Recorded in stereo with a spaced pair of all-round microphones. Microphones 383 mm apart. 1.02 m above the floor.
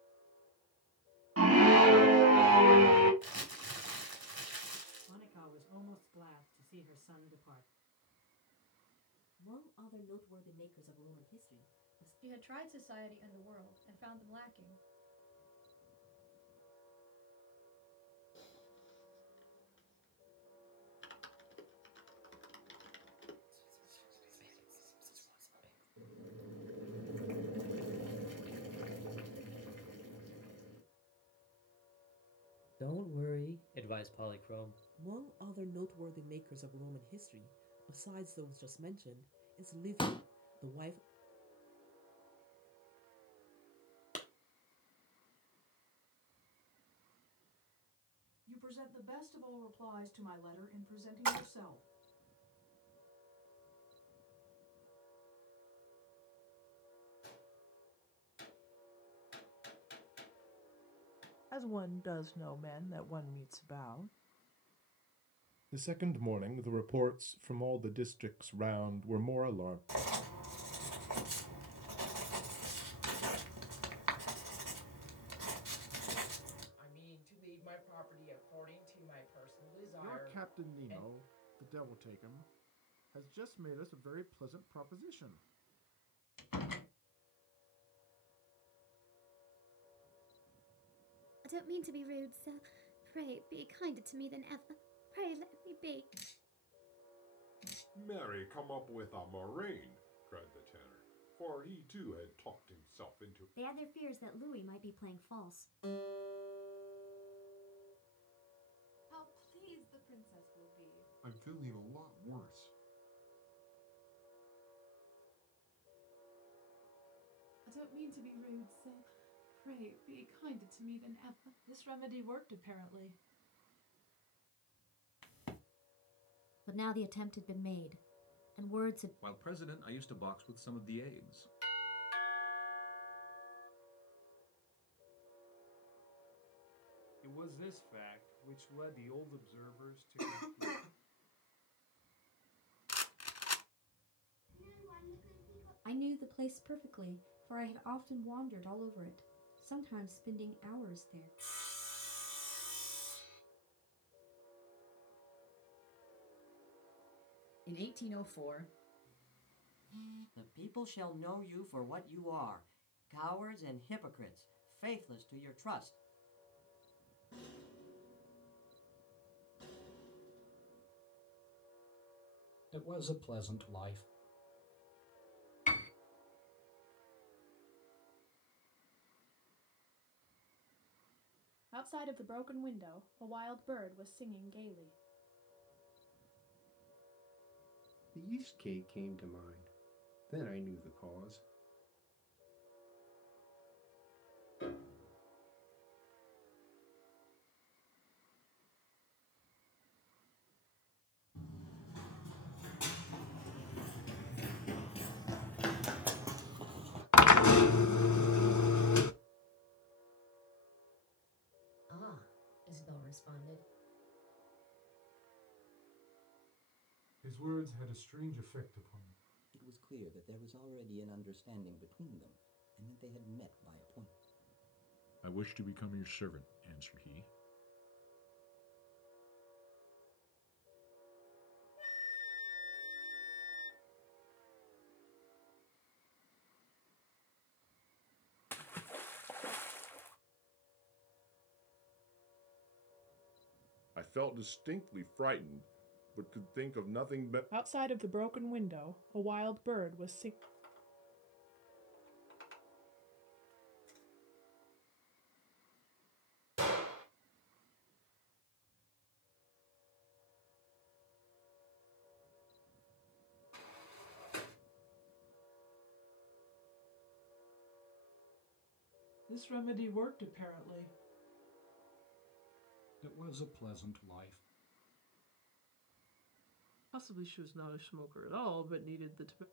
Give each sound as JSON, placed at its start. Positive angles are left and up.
{"t": 1.4, "sound": "a scream", "side_deg": -40, "distance_m": 1.7}
{"t": 3.2, "sound": "crumpling", "side_deg": -75, "distance_m": 2.0}
{"t": 5.1, "sound": "a man speaking", "side_deg": -50, "distance_m": 1.7}
{"t": 9.4, "sound": "a woman speaking", "side_deg": 60, "distance_m": 1.4}
{"t": 12.2, "sound": "a woman speaking", "side_deg": -35, "distance_m": 2.0}
{"t": 18.4, "sound": "typing on a keyboard", "side_deg": 30, "distance_m": 1.3}
{"t": 23.5, "sound": "whispering", "side_deg": -25, "distance_m": 0.9}
{"t": 26.0, "sound": "boiling", "side_deg": -60, "distance_m": 1.8}
{"t": 32.8, "sound": "a man speaking", "side_deg": 25, "distance_m": 0.9}
{"t": 35.0, "sound": "a woman speaking", "side_deg": -25, "distance_m": 0.7}
{"t": 40.0, "sound": "a pop", "side_deg": 15, "distance_m": 0.8}
{"t": 44.1, "sound": "a clap", "side_deg": 20, "distance_m": 1.4}
{"t": 48.5, "sound": "a woman speaking", "side_deg": -65, "distance_m": 2.0}
{"t": 51.2, "sound": "a splash", "side_deg": -65, "distance_m": 0.6}
{"t": 57.2, "sound": "a gunshot", "side_deg": 35, "distance_m": 3.5}
{"t": 61.5, "sound": "a woman speaking", "side_deg": 10, "distance_m": 0.6}
{"t": 65.7, "sound": "a man speaking", "side_deg": -25, "distance_m": 0.6}
{"t": 69.9, "sound": "writing", "side_deg": -60, "distance_m": 1.7}
{"t": 76.8, "sound": "a woman speaking", "side_deg": 25, "distance_m": 3.0}
{"t": 80.0, "sound": "a man speaking", "side_deg": -55, "distance_m": 0.5}
{"t": 86.4, "sound": "a door slam", "side_deg": 65, "distance_m": 1.0}
{"t": 91.4, "sound": "a woman speaking", "side_deg": -30, "distance_m": 0.6}
{"t": 96.1, "sound": "dripping", "side_deg": 30, "distance_m": 0.8}
{"t": 98.0, "sound": "a man speaking", "side_deg": 5, "distance_m": 1.4}
{"t": 103.6, "sound": "a woman speaking", "side_deg": 45, "distance_m": 1.2}
{"t": 105.8, "sound": "a guitar", "side_deg": 60, "distance_m": 1.7}
{"t": 109.1, "sound": "a woman speaking", "side_deg": 65, "distance_m": 2.0}
{"t": 111.2, "sound": "a man speaking", "side_deg": -55, "distance_m": 1.5}
{"t": 117.7, "sound": "a woman speaking", "side_deg": -45, "distance_m": 1.2}
{"t": 121.7, "sound": "a woman speaking", "side_deg": -60, "distance_m": 1.2}
{"t": 125.2, "sound": "a crack", "side_deg": 70, "distance_m": 1.4}
{"t": 126.7, "sound": "a woman speaking", "side_deg": 50, "distance_m": 0.8}
{"t": 129.2, "sound": "a man speaking", "side_deg": 40, "distance_m": 0.9}
{"t": 131.6, "sound": "a doorbell", "side_deg": 45, "distance_m": 2.5}
{"t": 137.2, "sound": "a man speaking", "side_deg": 70, "distance_m": 1.1}
{"t": 140.2, "sound": "a cough", "side_deg": 55, "distance_m": 2.0}
{"t": 142.9, "sound": "a rattle", "side_deg": 45, "distance_m": 0.6}
{"t": 144.5, "sound": "a child speaking", "side_deg": -60, "distance_m": 2.0}
{"t": 145.8, "sound": "a woman speaking", "side_deg": -50, "distance_m": 1.6}
{"t": 151.4, "sound": "sawing", "side_deg": 65, "distance_m": 2.5}
{"t": 157.7, "sound": "a man speaking", "side_deg": 30, "distance_m": 1.2}
{"t": 159.1, "sound": "a phone buzzing", "side_deg": -60, "distance_m": 2.5}
{"t": 160.4, "sound": "a man speaking", "side_deg": 65, "distance_m": 1.3}
{"t": 167.3, "sound": "a rattle", "side_deg": 30, "distance_m": 2.5}
{"t": 172.7, "sound": "a man speaking", "side_deg": 15, "distance_m": 1.5}
{"t": 175.7, "sound": "a piano", "side_deg": 20, "distance_m": 1.2}
{"t": 181.7, "sound": "a woman speaking", "side_deg": -10, "distance_m": 1.3}
{"t": 188.2, "sound": "a man speaking", "side_deg": 0, "distance_m": 1.1}
{"t": 194.6, "sound": "a piano", "side_deg": 35, "distance_m": 2.5}
{"t": 201.3, "sound": "running footsteps", "side_deg": 65, "distance_m": 2.5}
{"t": 207.1, "sound": "a drill", "side_deg": 55, "distance_m": 0.6}
{"t": 211.9, "sound": "a woman speaking", "side_deg": 30, "distance_m": 3.0}
{"t": 217.2, "sound": "a man speaking", "side_deg": -50, "distance_m": 3.0}
{"t": 219.5, "sound": "a man speaking", "side_deg": -15, "distance_m": 1.0}
{"t": 225.2, "sound": "a man speaking", "side_deg": 45, "distance_m": 0.5}
{"t": 231.8, "sound": "a flute", "side_deg": 20, "distance_m": 0.6}
{"t": 238.5, "sound": "a splash", "side_deg": 5, "distance_m": 0.8}
{"t": 244.0, "sound": "a man speaking", "side_deg": -30, "distance_m": 0.7}
{"t": 247.5, "sound": "a woman speaking", "side_deg": -20, "distance_m": 0.6}
{"t": 250.4, "sound": "a running tap", "side_deg": 35, "distance_m": 2.0}
{"t": 256.6, "sound": "a gunshot", "side_deg": -45, "distance_m": 3.0}
{"t": 263.5, "sound": "a sliding door", "side_deg": 50, "distance_m": 1.7}
{"t": 269.3, "sound": "a woman speaking", "side_deg": 65, "distance_m": 1.7}
{"t": 273.0, "sound": "a man speaking", "side_deg": 50, "distance_m": 0.8}
{"t": 276.9, "sound": "a woman speaking", "side_deg": -50, "distance_m": 0.7}